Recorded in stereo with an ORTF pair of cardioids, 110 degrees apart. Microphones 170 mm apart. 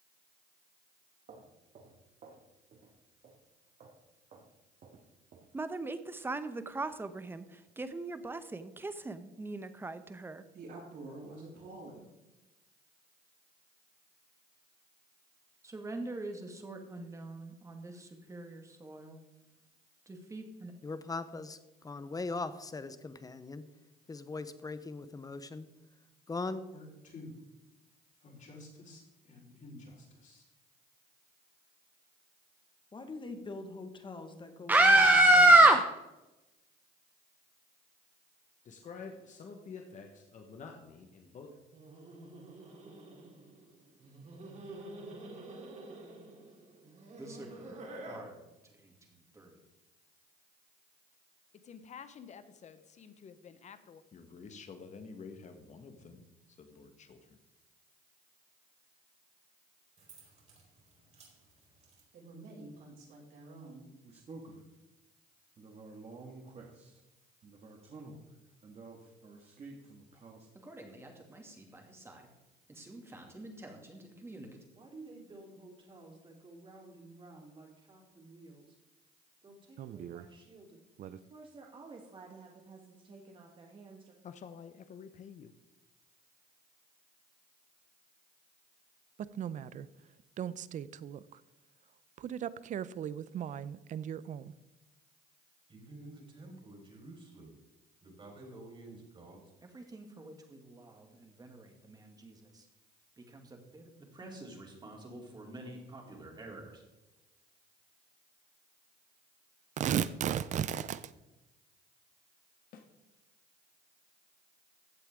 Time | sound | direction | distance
1.3 | footsteps | 55° right | 5 m
5.5 | a woman speaking | 15° right | 0.8 m
10.5 | a woman speaking | 65° right | 6 m
15.6 | a woman speaking | 15° right | 1.8 m
20.8 | a man speaking | 20° left | 0.8 m
26.7 | a man speaking | 50° left | 4.5 m
32.9 | a woman speaking | 30° left | 1.6 m
34.7 | a scream | 10° right | 0.7 m
38.6 | a man speaking | 50° left | 1.3 m
41.7 | laughter | 45° right | 3.5 m
47.2 | a man speaking | 15° right | 2.5 m
51.5 | a woman speaking | 45° left | 1.0 m
54.1 | a man speaking | 45° left | 1.5 m
60.0 | keys jangling | 40° right | 4.5 m
62.1 | a woman speaking | 65° right | 6.5 m
64.0 | a man speaking | 35° right | 1.8 m
70.5 | a man speaking | 15° right | 2.5 m
74.8 | a woman speaking | 30° right | 4 m
79.8 | a man speaking | 55° right | 0.6 m
81.3 | a woman speaking | 30° right | 1.5 m
84.2 | a man speaking | 45° left | 0.7 m
89.2 | a woman speaking | 50° right | 0.5 m
95.7 | a man speaking | 30° right | 4 m
99.6 | a man speaking | 20° right | 1.9 m
104.0 | a man speaking | 25° right | 3.5 m
109.8 | tearing paper | 45° right | 0.5 m
112.7 | a snare drum | 60° left | 1.4 m